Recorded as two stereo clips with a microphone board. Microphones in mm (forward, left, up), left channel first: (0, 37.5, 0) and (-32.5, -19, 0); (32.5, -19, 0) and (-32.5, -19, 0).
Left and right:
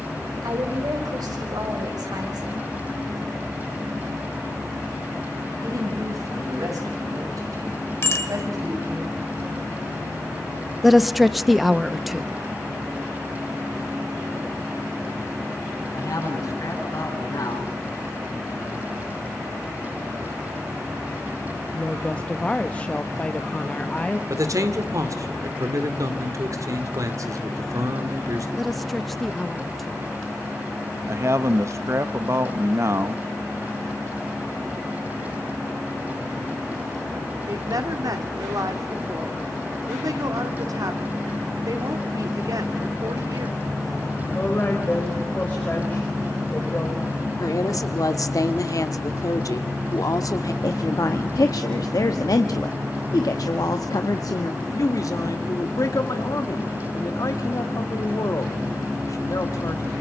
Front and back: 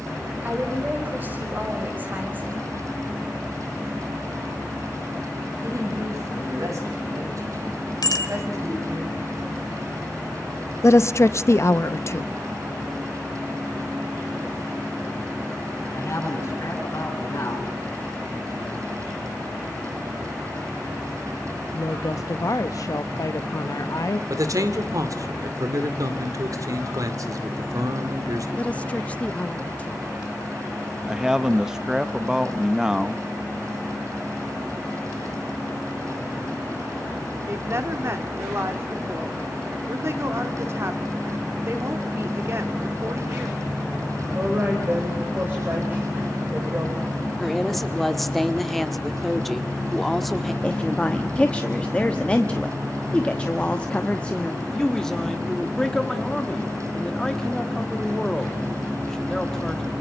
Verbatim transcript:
I wonder who's the all exciting. Let us stretch the hour or two. No guest of ours shall fight upon our eye. But the change of posture permitted Duncan to exchange glances with the firm ears. Let us stretch the hour or two. I haven't a scrap about me now. They've never met in their lives before. If they go out of the tavern, they won't meet again for forty years. All right, then, we'll stretch. Her innocent blood stained the hands of the clergy, who also hate. If you're buying pictures, there's an end to it. You get your walls covered sooner. You resign, you will break up my army, and then I cannot conquer the world. She now turned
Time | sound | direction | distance
0.4 | a woman speaking | 120° right | 5.5 m
5.6 | a woman speaking | 145° right | 7 m
8.0 | a bicycle bell | 10° left | 2.5 m
10.8 | a woman speaking | 30° right | 0.8 m
15.9 | a man speaking | 45° left | 9 m
21.7 | a woman speaking | 5° right | 0.8 m
24.3 | a man speaking | 150° right | 2 m
28.6 | a woman speaking | 25° right | 0.8 m
31.1 | a man speaking | 105° right | 0.8 m
37.5 | a woman speaking | 135° right | 2.5 m
44.4 | a woman speaking | 120° left | 4.5 m
47.4 | a woman speaking | 85° left | 1.7 m
50.6 | a woman speaking | 70° left | 1.2 m
54.6 | a man speaking | 80° left | 2 m